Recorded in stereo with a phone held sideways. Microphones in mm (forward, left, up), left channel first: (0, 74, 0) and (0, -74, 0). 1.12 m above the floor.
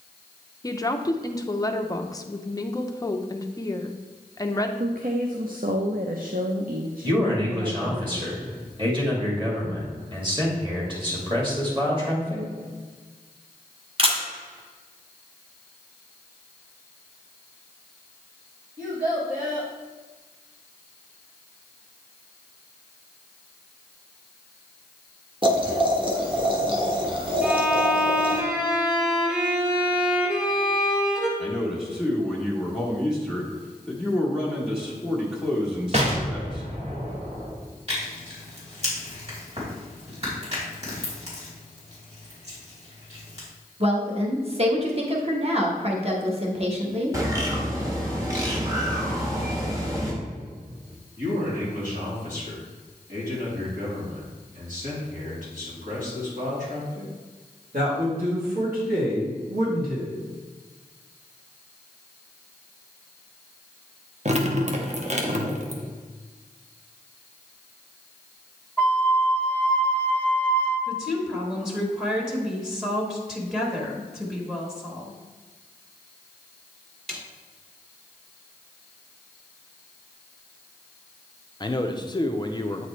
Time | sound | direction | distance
0.6 | a woman speaking | 25° left (ahead or behind) | 0.6 m
4.8 | a woman speaking | 70° right (ahead or behind) | 0.6 m
7.0 | a man speaking | 30° right (ahead or behind) | 2 m
14.0 | a camera shutter | 40° right (ahead or behind) | 1.2 m
18.8 | a child speaking | 55° right (ahead or behind) | 1.8 m
25.4 | boiling | 35° right (ahead or behind) | 1.0 m
27.4 | a violin | 10° right (ahead or behind) | 2.5 m
31.4 | a man speaking | 5° right (ahead or behind) | 1.2 m
35.9 | an explosion | 45° right (ahead or behind) | 1.4 m
37.9 | tearing paper | 45° right (ahead or behind) | 3 m
43.8 | a woman speaking | 40° right (ahead or behind) | 1.2 m
47.1 | a bird | 20° right (ahead or behind) | 1.2 m
51.2 | a man speaking | 60° right (ahead or behind) | 3 m
57.7 | a man speaking | 75° right (ahead or behind) | 2.5 m
64.2 | dripping | 50° right (ahead or behind) | 0.8 m
68.8 | a flute | 10° left (ahead or behind) | 1.1 m
70.9 | a woman speaking | 5° right (ahead or behind) | 1.4 m
77.1 | a snare drum | centre (ahead or behind) | 1.2 m
81.6 | a man speaking | 30° left (ahead or behind) | 0.5 m